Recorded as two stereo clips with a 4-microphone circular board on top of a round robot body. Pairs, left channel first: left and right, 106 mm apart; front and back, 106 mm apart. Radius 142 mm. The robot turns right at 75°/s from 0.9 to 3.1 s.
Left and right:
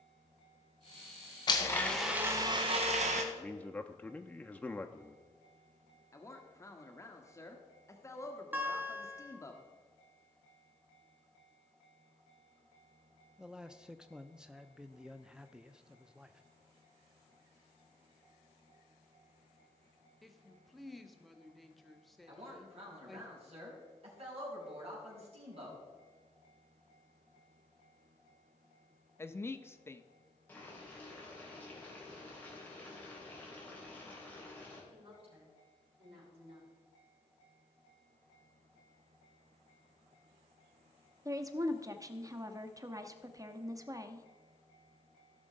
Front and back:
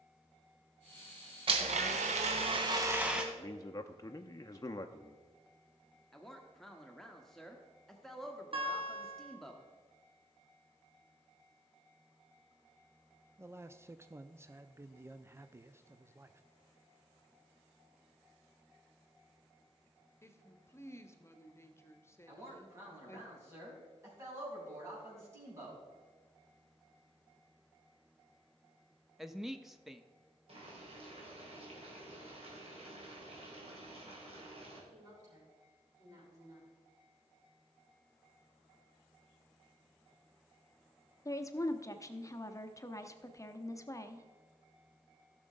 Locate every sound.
1.5 s a blender: 140° left, 0.9 m; by 3.2 s 100° right, 0.9 m
3.3 s a man speaking: 20° left, 0.7 m
6.1 s a man speaking: 85° left, 1.3 m
8.5 s a guitar: 160° right, 1.9 m
13.4 s a man speaking: 165° right, 0.7 m
20.2 s a woman speaking: straight ahead, 1.3 m
22.3 s a man speaking: 120° right, 4.5 m
29.2 s a woman speaking: 100° left, 0.8 m
30.5 s boiling: 160° left, 3 m
34.9 s a woman speaking: 125° right, 6 m
41.2 s a woman speaking: 50° right, 1.0 m